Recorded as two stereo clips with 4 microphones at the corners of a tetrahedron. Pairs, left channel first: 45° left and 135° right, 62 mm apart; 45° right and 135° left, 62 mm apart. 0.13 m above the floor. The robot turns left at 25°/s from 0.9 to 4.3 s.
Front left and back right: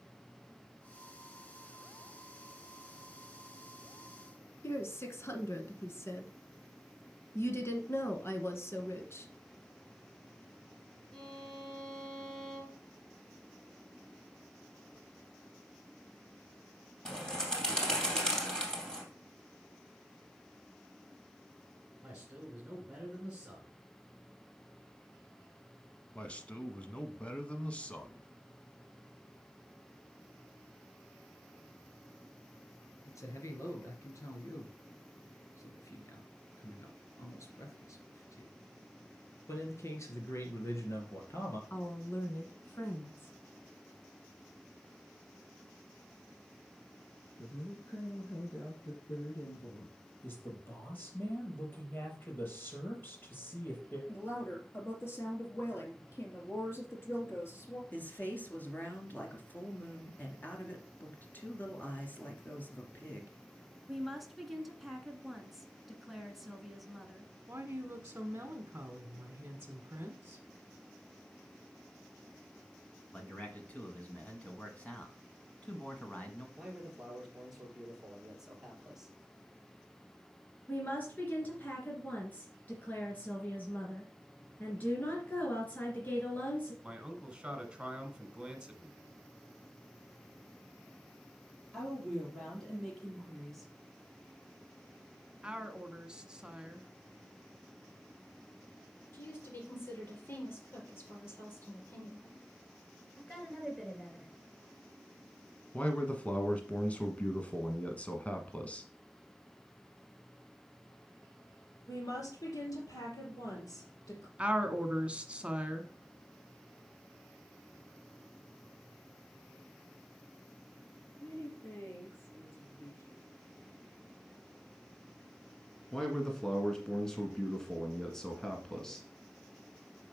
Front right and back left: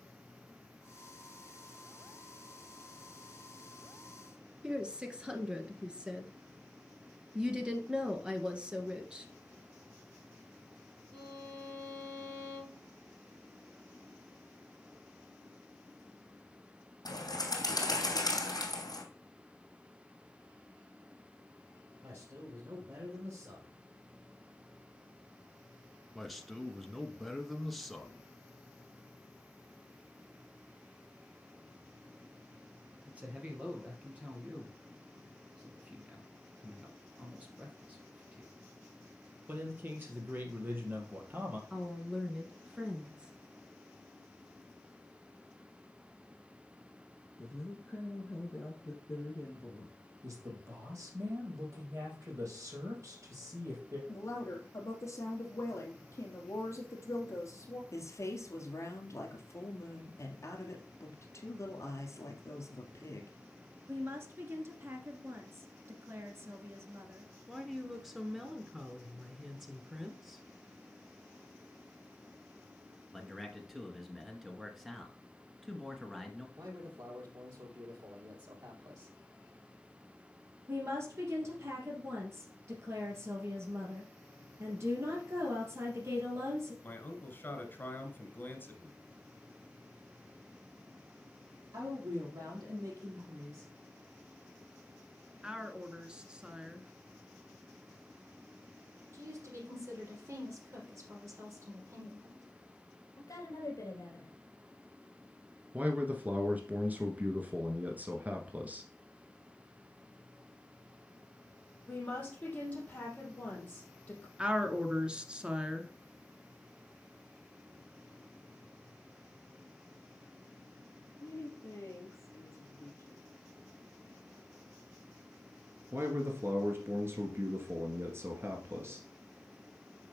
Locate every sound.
4.6 s a woman speaking: 70° left, 1.6 m
11.1 s a violin: 125° left, 3 m
17.1 s a bird: 35° right, 3 m
22.0 s a man speaking: 155° left, 2.5 m
26.1 s a man speaking: 50° left, 1.2 m
33.0 s a man speaking: 70° left, 2.5 m
39.5 s a man speaking: 80° left, 2.5 m
41.7 s a woman speaking: 70° left, 1.3 m
47.4 s a woman speaking: 25° left, 2.5 m
50.2 s a man speaking: 100° left, 5 m
54.1 s a woman speaking: 5° right, 3 m
57.9 s a woman speaking: 15° right, 2.5 m
63.9 s a woman speaking: 135° left, 1.9 m
67.5 s a woman speaking: 150° right, 1.2 m
73.1 s a man speaking: 55° left, 1.6 m
76.6 s a man speaking: 140° left, 3.5 m
80.7 s a woman speaking: 105° left, 3 m
86.8 s a man speaking: 70° right, 1.7 m
91.7 s a woman speaking: 125° left, 4 m
95.4 s a woman speaking: 175° left, 1.0 m
99.1 s a woman speaking: 100° left, 4.5 m
103.2 s a woman speaking: 30° right, 3 m
105.7 s a man speaking: 95° left, 1.3 m
111.9 s a woman speaking: 20° left, 4.5 m
114.4 s a woman speaking: straight behind, 1.1 m
121.2 s a woman speaking: 5° right, 2.5 m
125.9 s a man speaking: 120° left, 1.7 m